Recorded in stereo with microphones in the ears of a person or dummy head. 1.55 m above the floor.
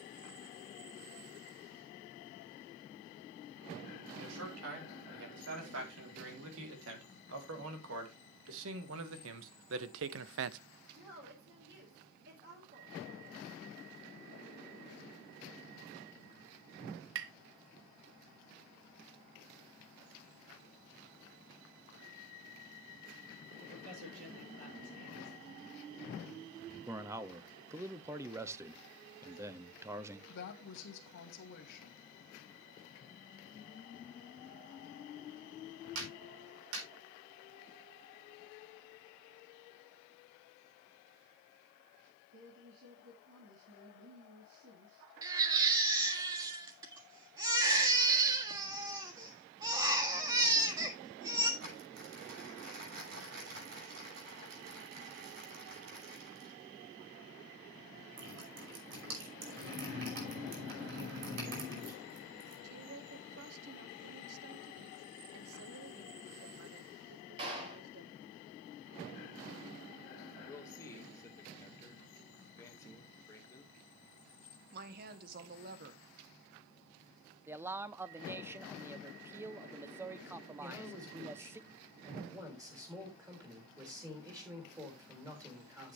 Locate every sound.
4.2 s a man speaking: 75° right (ahead or behind), 4.5 m; by 10.6 s 65° right (ahead or behind), 0.5 m
10.9 s a woman speaking: 55° right (ahead or behind), 5.5 m
17.1 s tapping: 65° right (ahead or behind), 0.8 m
23.6 s a man speaking: 85° right, 6 m
26.9 s a man speaking: 15° right (ahead or behind), 0.7 m
30.3 s a woman speaking: 60° left (ahead or behind), 1.7 m
36.0 s a clap: 80° right, 5.5 m
42.3 s a woman speaking: 65° right (ahead or behind), 3 m
45.2 s a baby crying: 20° right (ahead or behind), 1.6 m
51.6 s crumpling: 85° right, 8 m
58.2 s dripping: 65° right (ahead or behind), 5.5 m
62.6 s a woman speaking: 75° right (ahead or behind), 1.0 m
67.4 s a clap: 30° right (ahead or behind), 3 m
70.5 s a man speaking: 15° left (ahead or behind), 2.5 m
74.7 s a woman speaking: 50° right (ahead or behind), 1.1 m
77.5 s a man speaking: 10° right (ahead or behind), 0.5 m
80.6 s a man speaking: 15° right (ahead or behind), 3.5 m